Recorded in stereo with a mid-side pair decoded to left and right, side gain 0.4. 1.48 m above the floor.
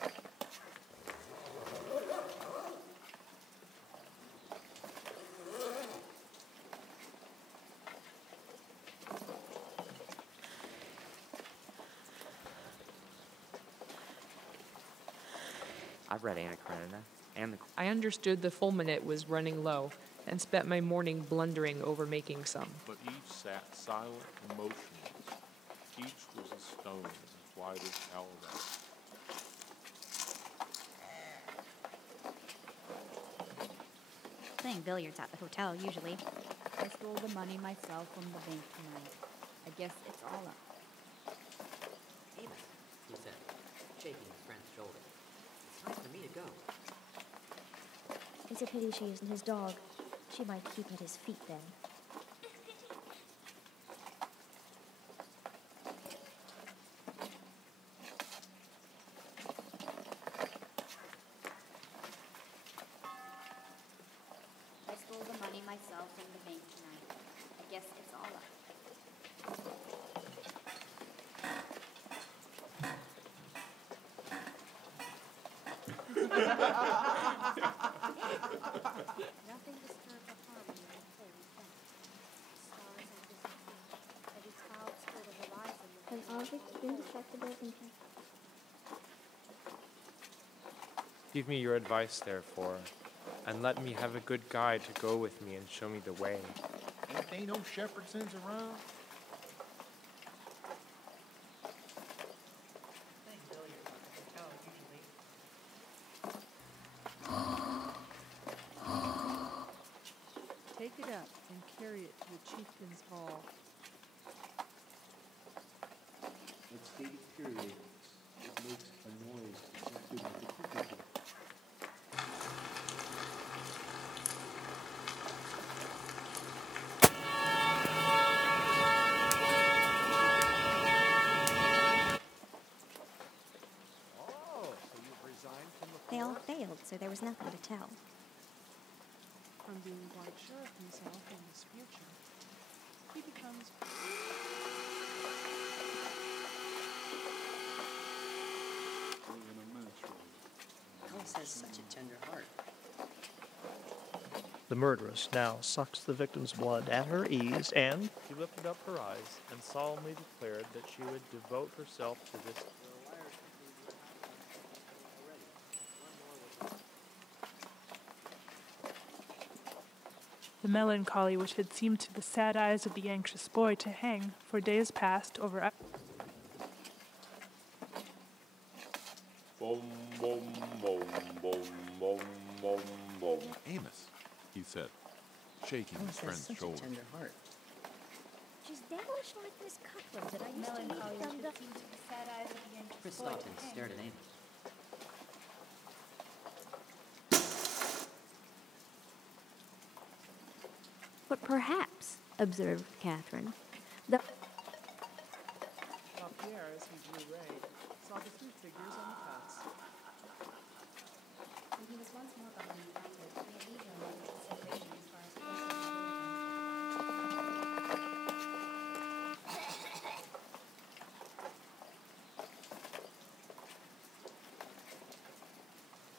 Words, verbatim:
I've read Anna Karenina. And the... I understood the fulminate was running low, and spent my morning blundering over making some. But each sat silent and motionless. Each was a stone as white as alabaster. Playing billiards at the hotel, usually. I stole the money myself from the bank tonight. I guess it's all up. Amos, he said, shaking his friend's shoulder. It's time for me to go. It's a pity she isn't his dog. She might keep at his feet then. I stole the money myself from the bank tonight. I guess it's all up. Nothing disturbed the harmony of the fairy fence. Stars had disappeared. Every cloud skirted the horizon. An object indestructible and Give me your advice, therefore, and let me have a good guide to go with me and show me the way. Ain't they no Shepherdsons around? Take it up and carry it to the chieftain's hall. At stated periods, it makes a noise detected with the cookie. Oh, so you've resigned from the They all failed, so there was nothing to tell. From being quite sure of himself in his future, he becomes... Alice has such a tender heart. The murderess now sucks the victim's blood at her ease, and... She lifted up her eyes and solemnly declared that she would devote herself to this... The melancholy which had seemed to the sad eyes of the anxious boy to hang for days past over... Boom, boom, boom, boom, boom, boom, boom. Amos, he said, shaking Alice his friend's such shoulder. A tender heart. She's devilish like this couplet that I used melancholy to meet them. Seemed to the sad eyes of the anxious Chris boy stopped and hang. Stared at Amos. But perhaps, observed Catherine, the... Jean-Pierre, as he drew rein, saw the two figures on the paths. When he was once more behind the counter, he had leisure in consideration as far as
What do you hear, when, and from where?
0.9 s a zipper: 50° left, 5 m
10.4 s whispering: 65° right, 2 m
16.1 s a man speaking: 50° right, 0.8 m
17.8 s a woman speaking: 50° right, 0.8 m
22.9 s a man speaking: 55° left, 1.3 m
27.8 s chewing: 65° left, 3 m
31.0 s a squeak: 30° left, 5.5 m
34.6 s a woman speaking: 20° left, 1.3 m
36.8 s a woman speaking: 65° right, 0.8 m
42.4 s a man speaking: 30° right, 6.5 m
48.5 s a woman speaking: 65° left, 2.0 m
52.4 s a giggle: 60° left, 3.5 m
56.0 s a clink: 10° left, 7 m
63.0 s a clunk: 30° right, 3 m
64.9 s a woman speaking: 55° left, 4.5 m
70.4 s a squeak: 50° right, 3.5 m
75.9 s laughter: 60° right, 0.5 m
79.4 s a woman speaking: 5° left, 3.5 m
86.1 s a woman speaking: 30° left, 3 m
91.3 s a man speaking: 35° left, 0.9 m
97.1 s a man speaking: straight ahead, 3 m
103.2 s a woman speaking: 55° right, 7.5 m
106.6 s breathing: 50° left, 5 m
110.7 s a woman speaking: 50° right, 1.0 m
116.7 s a man speaking: 25° right, 4.5 m
122.1 s frying: 40° left, 6 m
127.0 s an alarm: 15° right, 0.7 m
134.1 s a man speaking: 70° left, 1.4 m
136.1 s a woman speaking: 35° left, 1.6 m
139.7 s a woman speaking: 60° right, 1.5 m
143.8 s a blender: 45° left, 3.5 m
149.3 s a man speaking: 45° right, 2.5 m
151.1 s a man speaking: 20° left, 3.5 m
154.7 s a man speaking: 35° left, 0.5 m
158.3 s a man speaking: 35° left, 0.7 m
162.8 s a man speaking: 35° left, 5 m
165.7 s a bicycle bell: 10° right, 5.5 m
170.6 s a woman speaking: straight ahead, 0.6 m
175.8 s a splash: 20° left, 0.7 m
179.6 s singing: 30° right, 0.8 m
183.7 s a man speaking: 40° left, 0.5 m
185.9 s a man speaking: 35° left, 1.7 m
188.6 s a woman speaking: 10° right, 0.9 m
190.5 s a woman speaking: 15° left, 8.5 m
193.0 s a man speaking: 30° left, 4 m
197.3 s breaking glass: 70° right, 2.5 m
201.3 s a woman speaking: 35° left, 0.6 m
204.3 s a ringtone: 55° left, 4 m
206.2 s a woman speaking: 70° right, 2.5 m
208.7 s laughter: 60° right, 9.5 m
211.8 s a woman speaking: 20° right, 9.5 m
215.4 s a violin: 55° left, 0.6 m
219.5 s a cough: 40° right, 1.4 m